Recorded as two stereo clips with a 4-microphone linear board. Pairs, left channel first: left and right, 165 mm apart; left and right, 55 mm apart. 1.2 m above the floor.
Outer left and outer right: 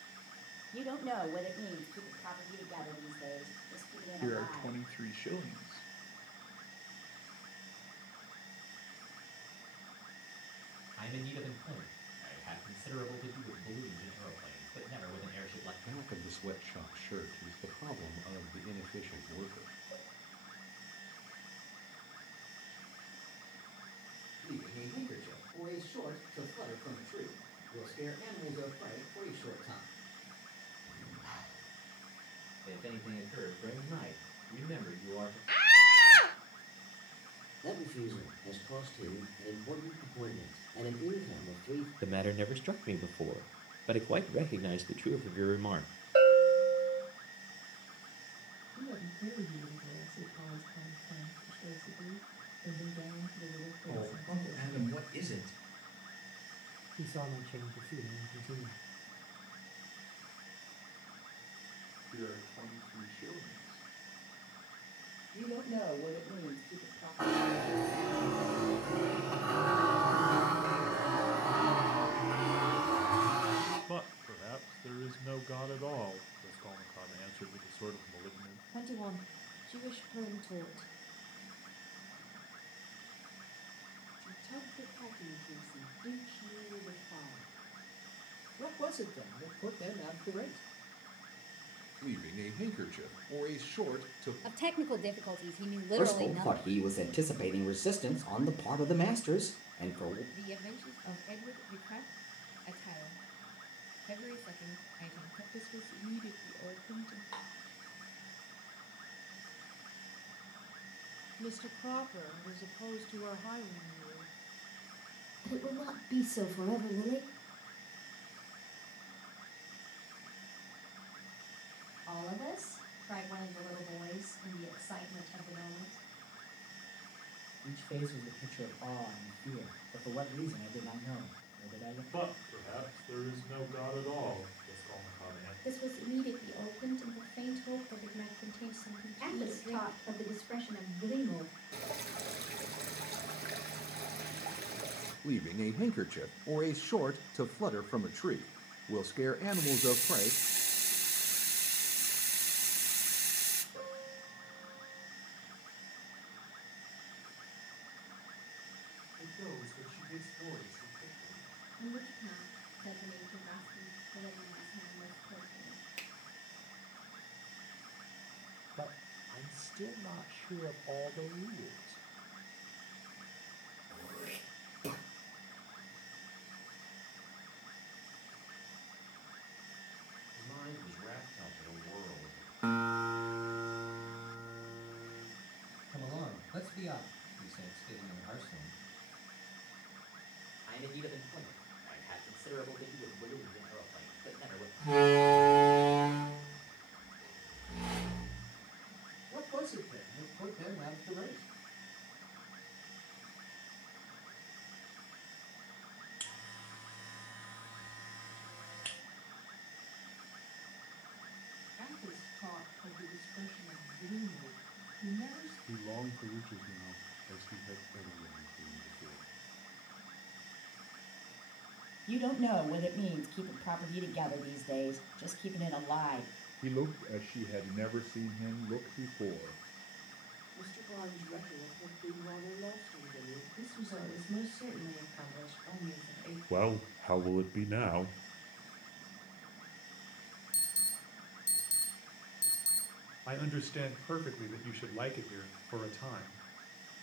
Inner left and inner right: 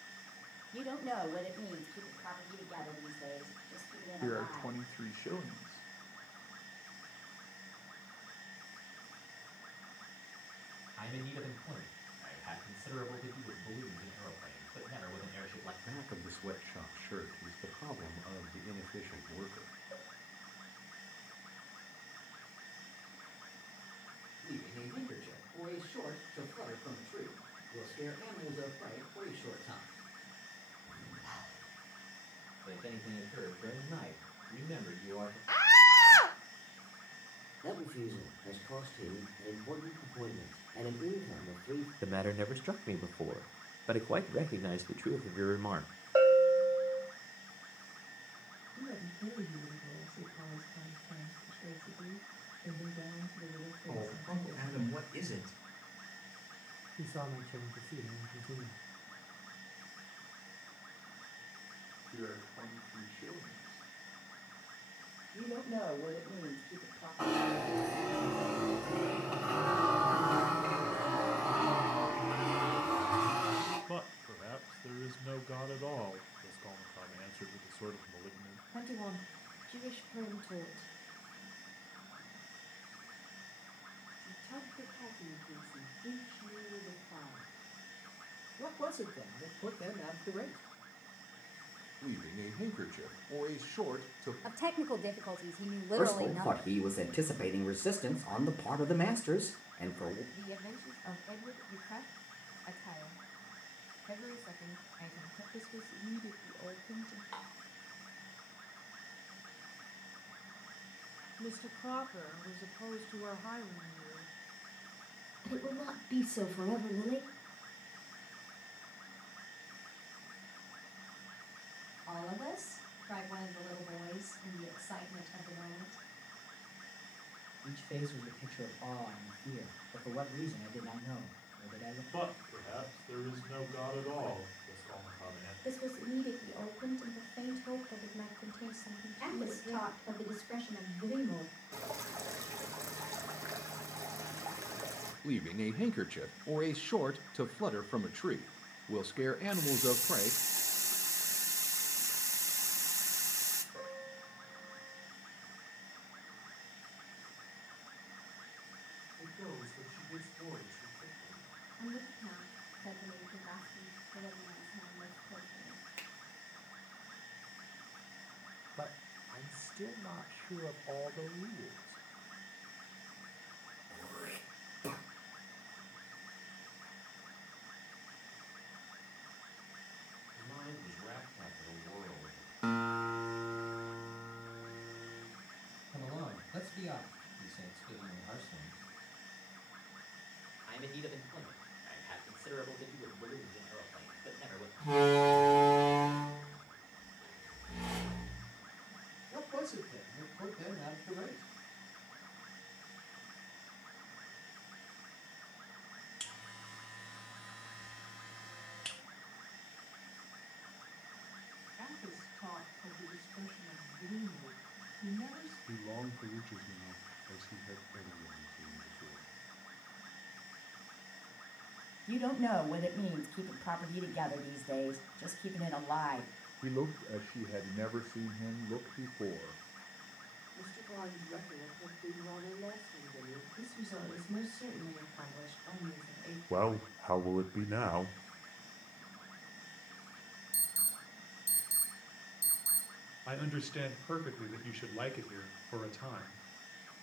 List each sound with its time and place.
0.7 s a woman speaking: 5° left (ahead or behind), 0.9 m; by 4.8 s 15° right (ahead or behind), 3.5 m
4.2 s a man speaking: 60° left (ahead or behind), 0.8 m
11.0 s a man speaking: 30° right (ahead or behind), 5 m
15.8 s a man speaking: 40° right (ahead or behind), 1.0 m
19.9 s a cowbell: 65° left (ahead or behind), 2 m
24.4 s a man speaking: 25° right (ahead or behind), 4 m
30.9 s breathing: 10° right (ahead or behind), 2.5 m
32.6 s a man speaking: 10° right (ahead or behind), 5 m
35.5 s a scream: 70° left (ahead or behind), 0.5 m
37.6 s a man speaking: 35° left (ahead or behind), 4 m
42.0 s a man speaking: 50° right (ahead or behind), 0.6 m
46.1 s a bell: 75° right (ahead or behind), 1.2 m
48.7 s a woman speaking: 20° right (ahead or behind), 4.5 m
53.9 s a man speaking: 80° right, 3 m
57.0 s a man speaking: 45° right (ahead or behind), 1.0 m
62.1 s a man speaking: 35° right (ahead or behind), 2.5 m
65.3 s a woman speaking: 60° left (ahead or behind), 3.5 m
67.2 s a zipper: 15° right (ahead or behind), 6 m
73.9 s a man speaking: 5° left (ahead or behind), 0.7 m
78.7 s a woman speaking: 25° left (ahead or behind), 1.1 m
84.2 s a woman speaking: 30° left (ahead or behind), 3 m
88.6 s a man speaking: 30° left (ahead or behind), 2 m
92.0 s a man speaking: 80° right, 1.2 m
94.4 s a woman speaking: 50° right (ahead or behind), 0.8 m
96.0 s a man speaking: 30° left (ahead or behind), 0.9 m
100.3 s a woman speaking: 55° left (ahead or behind), 1.1 m
105.5 s a woman speaking: 70° left (ahead or behind), 0.8 m
107.3 s dishes clattering: 25° left (ahead or behind), 3 m
111.4 s a woman speaking: 35° left (ahead or behind), 1.1 m
115.4 s a woman speaking: 20° left (ahead or behind), 1.8 m
122.1 s a woman speaking: 5° right (ahead or behind), 5.5 m
127.6 s a man speaking: 15° left (ahead or behind), 2.5 m
132.1 s a man speaking: 15° left (ahead or behind), 3.5 m
135.6 s a woman speaking: 60° left (ahead or behind), 2 m
139.2 s a woman speaking: 5° right (ahead or behind), 4 m
141.7 s dripping: 75° right (ahead or behind), 1.0 m
145.2 s a man speaking: 15° left (ahead or behind), 0.5 m
149.5 s a running tap: 75° right (ahead or behind), 0.7 m
153.7 s a piano: 45° right (ahead or behind), 2 m
159.2 s a man speaking: 55° right (ahead or behind), 4.5 m
161.8 s a woman speaking: 75° left (ahead or behind), 1.6 m
166.0 s a finger snap: 45° right (ahead or behind), 1.8 m
168.8 s a man speaking: 45° right (ahead or behind), 1.0 m
173.9 s throat clearing: 45° right (ahead or behind), 1.6 m
180.3 s a man speaking: centre (ahead or behind), 6 m
182.6 s a guitar: 10° right (ahead or behind), 1.3 m
185.9 s a man speaking: centre (ahead or behind), 6 m
190.7 s a man speaking: 15° left (ahead or behind), 3 m
194.8 s a door slam: 5° right (ahead or behind), 6 m
199.3 s a man speaking: 15° right (ahead or behind), 6 m
206.2 s a buzzer: 10° left (ahead or behind), 0.8 m
211.8 s a woman speaking: 10° right (ahead or behind), 6 m
215.7 s a man speaking: 10° right (ahead or behind), 1.1 m
222.1 s a woman speaking: 40° left (ahead or behind), 1.1 m
226.6 s a man speaking: 60° right (ahead or behind), 0.5 m
230.6 s a woman speaking: 40° left (ahead or behind), 3 m
233.6 s a woman speaking: 5° right (ahead or behind), 5.5 m
236.5 s a man speaking: 60° right (ahead or behind), 0.7 m
240.5 s an alarm: 45° left (ahead or behind), 2 m
243.3 s a man speaking: 10° left (ahead or behind), 1.4 m